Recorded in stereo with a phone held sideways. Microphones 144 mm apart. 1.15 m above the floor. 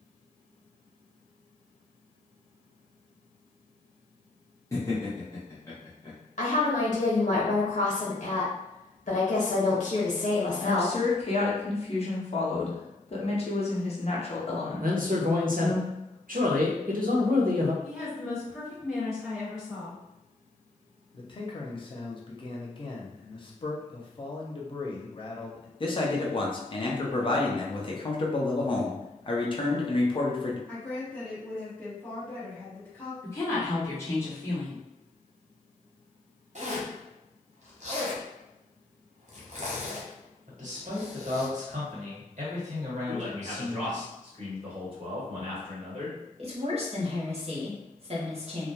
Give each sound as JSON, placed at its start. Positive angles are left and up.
{"t": 4.7, "sound": "laughter", "side_deg": 20, "distance_m": 0.7}
{"t": 6.4, "sound": "a woman speaking", "side_deg": 55, "distance_m": 1.0}
{"t": 10.6, "sound": "a woman speaking", "side_deg": 45, "distance_m": 0.7}
{"t": 14.8, "sound": "a man speaking", "side_deg": -75, "distance_m": 0.6}
{"t": 17.8, "sound": "a woman speaking", "side_deg": -5, "distance_m": 1.4}
{"t": 21.1, "sound": "a man speaking", "side_deg": 35, "distance_m": 0.5}
{"t": 25.8, "sound": "a man speaking", "side_deg": 35, "distance_m": 0.5}
{"t": 30.7, "sound": "a woman speaking", "side_deg": 10, "distance_m": 1.2}
{"t": 33.2, "sound": "a woman speaking", "side_deg": 20, "distance_m": 0.9}
{"t": 36.5, "sound": "a zipper", "side_deg": -55, "distance_m": 0.6}
{"t": 40.5, "sound": "a man speaking", "side_deg": -60, "distance_m": 1.1}
{"t": 43.1, "sound": "a man speaking", "side_deg": -40, "distance_m": 1.2}
{"t": 46.4, "sound": "a woman speaking", "side_deg": -45, "distance_m": 0.8}